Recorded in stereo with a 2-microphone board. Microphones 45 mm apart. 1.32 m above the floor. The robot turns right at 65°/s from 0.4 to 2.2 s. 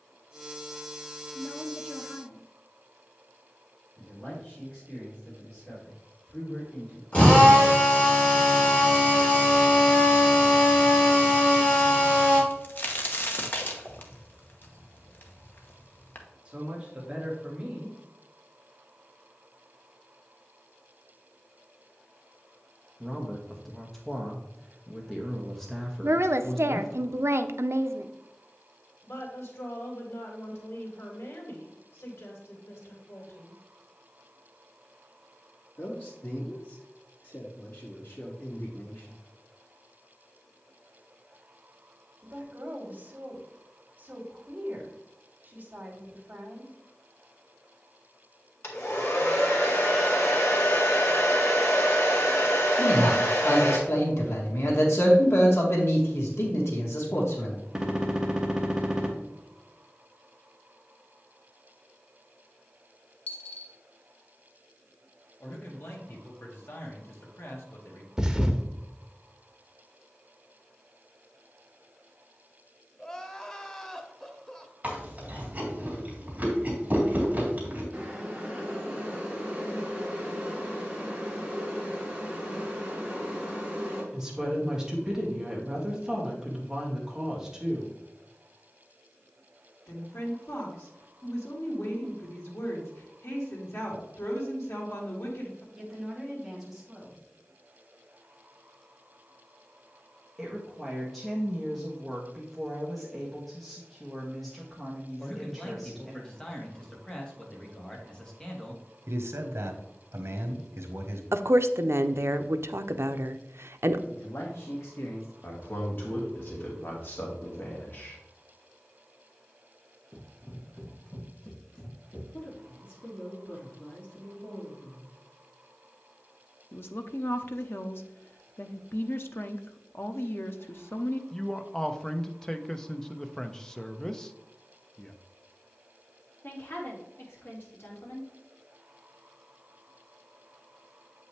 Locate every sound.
1.3 s a woman speaking: 25° left, 0.8 m; by 2.5 s 80° left, 0.8 m
4.0 s a man speaking: 15° left (ahead or behind), 3 m
7.1 s a drill: 30° left (ahead or behind), 4 m
12.5 s a crack: 45° left (ahead or behind), 1.1 m
16.4 s a man speaking: 25° right (ahead or behind), 2.5 m
23.0 s a man speaking: 5° left (ahead or behind), 1.1 m
26.0 s a woman speaking: 70° right (ahead or behind), 0.6 m
29.0 s a woman speaking: 80° left, 2.5 m
35.8 s a man speaking: 45° left (ahead or behind), 3.5 m
42.2 s a woman speaking: 35° right (ahead or behind), 3 m
48.6 s a hair dryer: 70° left (ahead or behind), 1.7 m
52.8 s a man speaking: 75° left (ahead or behind), 2 m
57.8 s a gunshot: 10° right (ahead or behind), 1.2 m
63.3 s a dropped coin: 40° left (ahead or behind), 1.4 m
65.4 s a man speaking: 65° left (ahead or behind), 2 m
68.2 s a thud: 15° right (ahead or behind), 0.8 m
73.0 s crying: 15° left (ahead or behind), 0.9 m
74.8 s chewing: 35° right (ahead or behind), 3 m
77.9 s boiling: 15° right (ahead or behind), 3 m
84.1 s a woman speaking: 10° right (ahead or behind), 2.5 m
89.9 s a woman speaking: 70° left (ahead or behind), 3 m
95.7 s a woman speaking: 5° right (ahead or behind), 3 m
100.4 s a woman speaking: 5° left (ahead or behind), 1.3 m
105.2 s a man speaking: 20° left (ahead or behind), 1.9 m
109.1 s a man speaking: 75° right (ahead or behind), 1.3 m
111.3 s a woman speaking: 70° right (ahead or behind), 0.6 m
114.1 s a man speaking: 65° left (ahead or behind), 1.3 m
115.4 s a man speaking: 50° left (ahead or behind), 1.9 m
120.1 s running footsteps: 10° left (ahead or behind), 3.5 m; by 122.2 s 30° left (ahead or behind), 6 m
122.3 s a woman speaking: 50° left (ahead or behind), 3.5 m
126.7 s a woman speaking: 55° left (ahead or behind), 0.7 m
131.3 s a man speaking: 15° left (ahead or behind), 0.7 m
136.4 s a woman speaking: 60° left (ahead or behind), 2 m